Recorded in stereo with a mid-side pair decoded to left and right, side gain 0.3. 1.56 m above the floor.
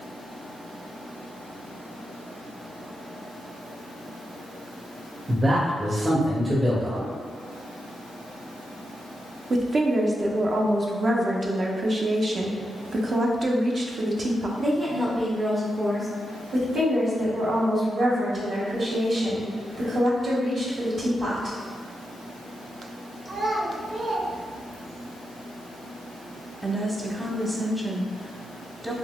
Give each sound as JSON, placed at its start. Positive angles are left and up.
{"t": 5.3, "sound": "a man speaking", "azimuth_deg": -30, "distance_m": 1.0}
{"t": 9.5, "sound": "a woman speaking", "azimuth_deg": -50, "distance_m": 0.7}
{"t": 14.6, "sound": "a woman speaking", "azimuth_deg": -35, "distance_m": 0.9}
{"t": 16.5, "sound": "a woman speaking", "azimuth_deg": -65, "distance_m": 1.9}
{"t": 23.2, "sound": "a child speaking", "azimuth_deg": -45, "distance_m": 1.3}
{"t": 26.6, "sound": "a woman speaking", "azimuth_deg": -15, "distance_m": 0.9}